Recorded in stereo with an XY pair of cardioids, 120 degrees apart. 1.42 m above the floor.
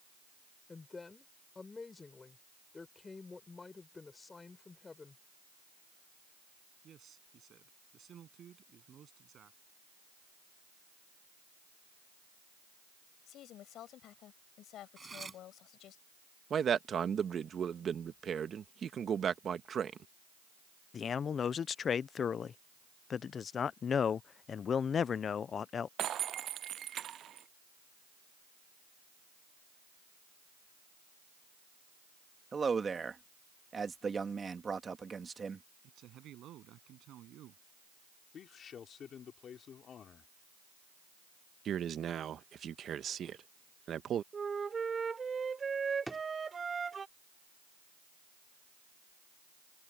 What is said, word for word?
And then, amazingly, there came what might have been a sign from heaven. Yes, he said, the similitude is most exact. Season with salt and pepper, and serve with small boiled sausages. By that time, the bridge will have been repaired, and he can go back by train. The animal knows its trade thoroughly, but it does not know, and will never know, aught else. Hello there, as the young man brought up against him. It's a heavy load, I can tell you. Beef shall sit in the place of honor. Here it is now, if you care to see it. And I pull...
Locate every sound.
0.7 s a woman speaking: 25° left
6.8 s a man speaking: 45° right
13.3 s a woman speaking: 65° left
15.0 s cutlery clinking: 25° right
16.5 s a man speaking: 40° right
20.9 s a man speaking: 40° left
26.0 s breaking glass: 55° right
32.5 s a man speaking: 30° right
35.8 s a man speaking: 65° right
38.3 s a man speaking: 50° left
41.6 s a man speaking: 50° right
44.3 s a flute: 30° right
46.1 s a drawer: 5° right